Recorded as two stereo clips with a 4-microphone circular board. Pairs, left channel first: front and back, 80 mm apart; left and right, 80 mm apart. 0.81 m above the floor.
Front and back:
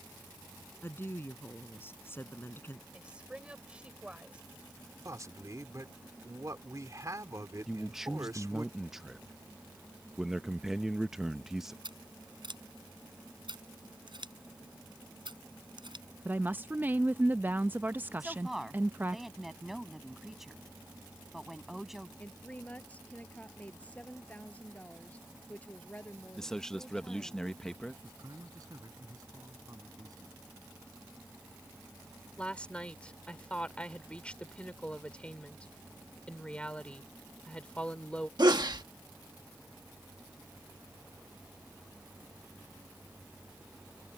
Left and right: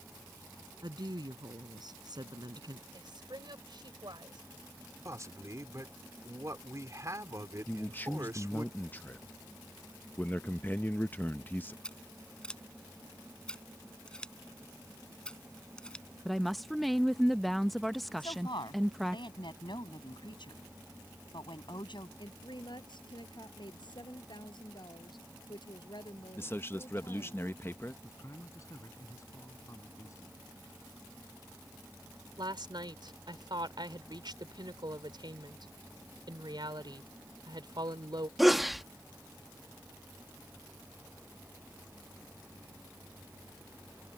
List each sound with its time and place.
0.8 s a woman speaking: 65° right
2.9 s a woman speaking: 105° right
5.0 s a man speaking: 135° right
7.7 s a man speaking: 100° left
11.8 s scissors: 165° left
16.2 s a woman speaking: straight behind
18.2 s a woman speaking: 90° left
22.2 s a woman speaking: 70° left
26.4 s a man speaking: 75° left
28.0 s a man speaking: 135° left
32.4 s a woman speaking: 75° right
38.4 s a sneeze: straight behind